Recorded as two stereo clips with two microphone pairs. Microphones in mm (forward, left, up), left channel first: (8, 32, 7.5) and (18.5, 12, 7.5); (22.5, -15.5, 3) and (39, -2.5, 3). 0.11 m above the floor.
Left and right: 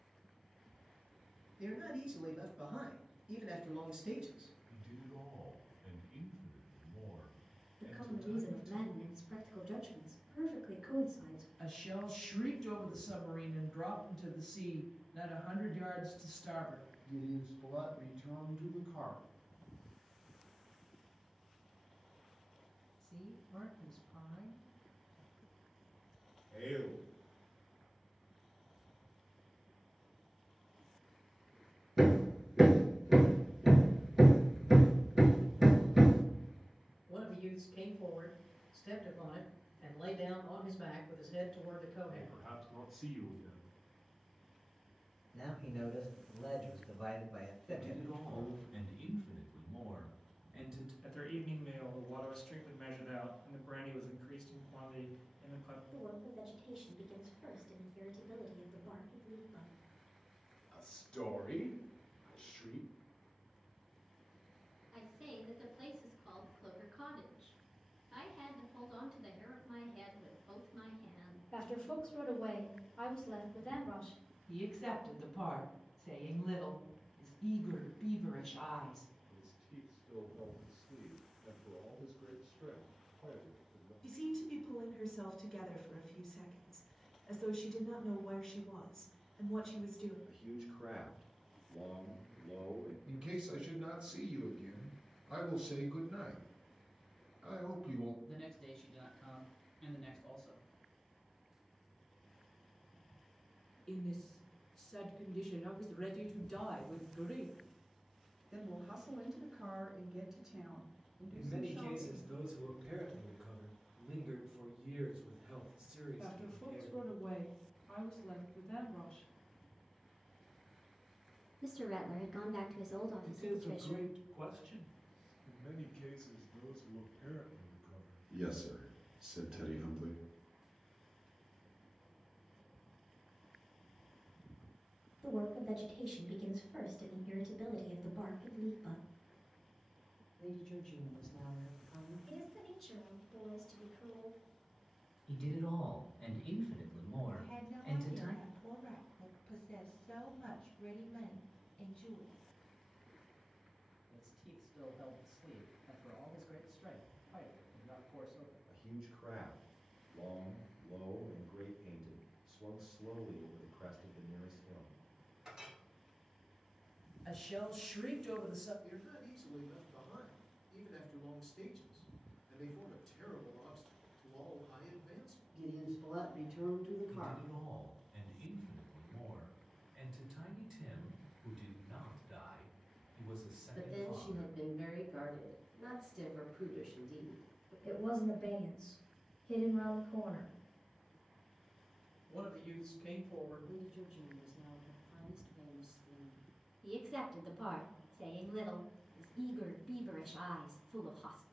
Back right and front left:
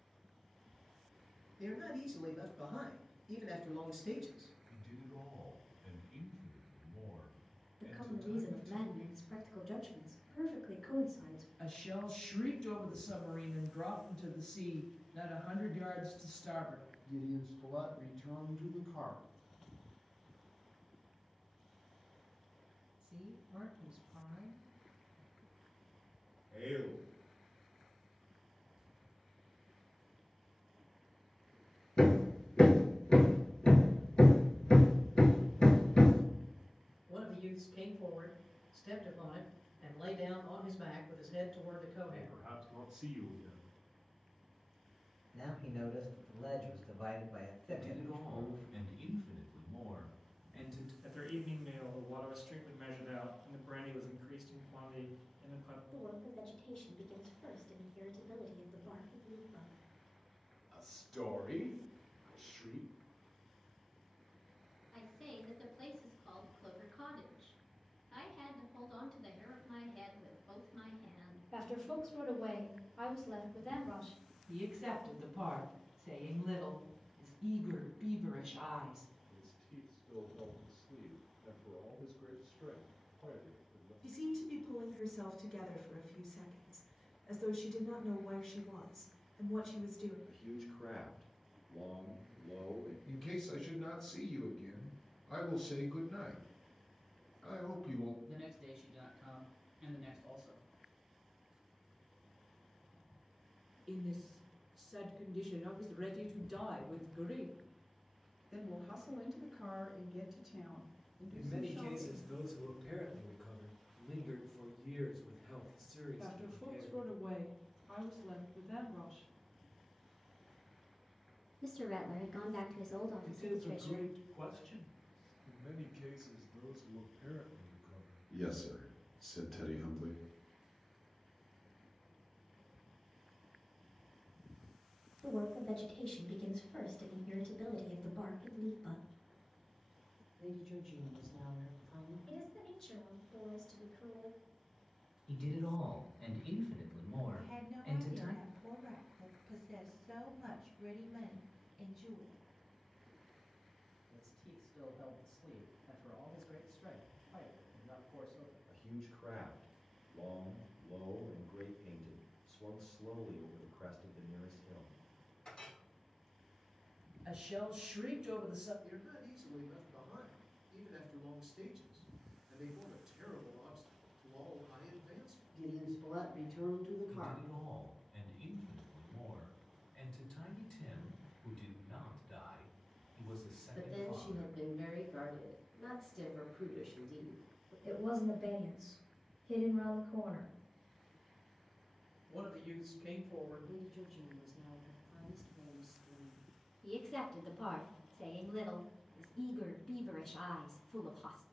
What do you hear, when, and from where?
1.6 s a man speaking: 45° right, 1.4 m
4.7 s a man speaking: 105° right, 1.9 m
7.8 s a woman speaking: 65° right, 1.3 m
11.6 s a woman speaking: 170° right, 1.5 m
17.1 s a man speaking: 75° right, 1.8 m
23.0 s a woman speaking: 50° left, 1.8 m
26.5 s a man speaking: 5° left, 1.4 m
32.0 s hammering: 140° right, 0.6 m
37.1 s a man speaking: 170° left, 1.8 m
42.1 s a man speaking: 20° left, 1.3 m
45.3 s a man speaking: straight behind, 1.7 m
47.7 s a man speaking: 55° right, 1.5 m
51.0 s a man speaking: 120° left, 1.1 m
55.9 s a woman speaking: 120° right, 1.5 m
60.7 s a man speaking: 150° left, 1.5 m
64.9 s a woman speaking: 110° right, 1.3 m
71.5 s a woman speaking: 160° left, 1.3 m
74.5 s a woman speaking: 40° left, 1.7 m
79.3 s a man speaking: 85° right, 1.8 m
84.0 s a woman speaking: 170° right, 1.4 m
90.3 s a man speaking: 70° right, 1.1 m
93.1 s a man speaking: 80° right, 1.8 m
98.2 s a man speaking: 55° left, 1.8 m
103.9 s a woman speaking: 135° left, 1.1 m
108.5 s a woman speaking: 15° right, 1.1 m
111.3 s a man speaking: 70° right, 1.9 m
116.2 s a woman speaking: 140° left, 1.1 m
121.6 s a woman speaking: 125° right, 1.1 m
123.2 s a man speaking: 95° right, 1.4 m
125.5 s a man speaking: 110° left, 1.4 m
128.3 s a man speaking: 75° right, 1.2 m
135.2 s a woman speaking: 125° right, 1.9 m
140.4 s a woman speaking: 140° left, 1.6 m
142.3 s a woman speaking: 165° right, 1.4 m
145.3 s a man speaking: straight behind, 1.3 m
147.3 s a woman speaking: 135° left, 1.6 m
154.1 s a man speaking: 150° right, 1.9 m
158.7 s a man speaking: 115° right, 1.8 m
165.4 s a clink: 120° right, 1.7 m
167.2 s a woman speaking: 50° left, 1.4 m
168.8 s a man speaking: 50° left, 1.1 m
175.5 s a man speaking: 45° right, 1.8 m
177.1 s a man speaking: 130° right, 2.0 m
183.8 s a woman speaking: 105° right, 1.7 m
187.8 s a woman speaking: 110° left, 1.5 m
192.3 s a man speaking: 155° left, 1.9 m
193.7 s a woman speaking: 60° right, 1.2 m
196.8 s a woman speaking: 140° right, 1.1 m